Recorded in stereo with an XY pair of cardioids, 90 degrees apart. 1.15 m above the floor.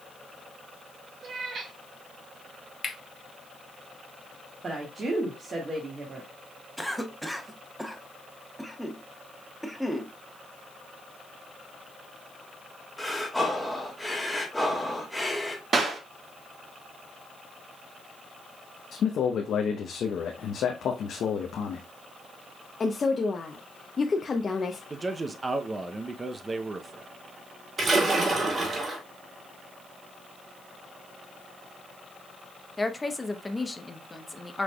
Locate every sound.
1.2 s a cat meowing: 55° right, 2.5 m
2.8 s cutlery clinking: 35° left, 1.0 m
4.6 s a woman speaking: 40° right, 1.5 m
6.8 s a cough: 5° right, 1.2 m
13.0 s breathing: 5° left, 1.7 m
15.7 s a clap: 50° right, 1.7 m
18.9 s a man speaking: 65° left, 0.8 m
22.8 s a woman speaking: 40° left, 0.7 m
24.9 s a man speaking: 30° right, 0.6 m
27.8 s a splash: 45° right, 3.5 m
32.8 s a woman speaking: 15° left, 0.8 m